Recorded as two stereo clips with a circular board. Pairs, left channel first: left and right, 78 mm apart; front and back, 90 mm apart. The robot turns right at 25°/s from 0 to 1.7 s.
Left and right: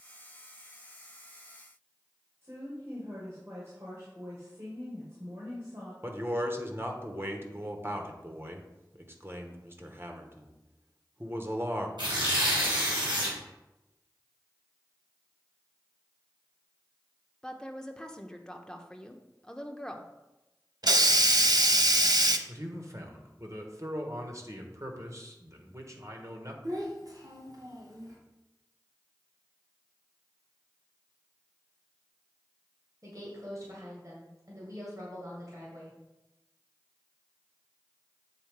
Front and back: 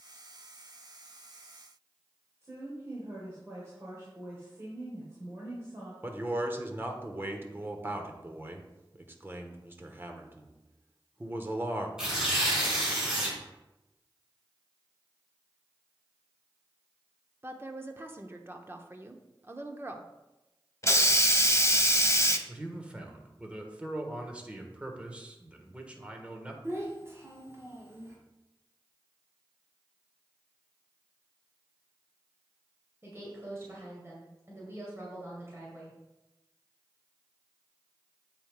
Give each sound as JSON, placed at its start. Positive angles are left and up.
{"t": 2.4, "sound": "a woman speaking", "azimuth_deg": -130, "distance_m": 2.0}
{"t": 6.0, "sound": "a man speaking", "azimuth_deg": -130, "distance_m": 1.0}
{"t": 12.0, "sound": "tearing paper", "azimuth_deg": -100, "distance_m": 4.0}
{"t": 17.4, "sound": "a woman speaking", "azimuth_deg": 160, "distance_m": 0.7}
{"t": 20.8, "sound": "a hiss", "azimuth_deg": -60, "distance_m": 0.7}
{"t": 22.5, "sound": "a man speaking", "azimuth_deg": -110, "distance_m": 1.3}
{"t": 26.6, "sound": "a child speaking", "azimuth_deg": -125, "distance_m": 2.0}
{"t": 33.0, "sound": "a woman speaking", "azimuth_deg": -125, "distance_m": 2.0}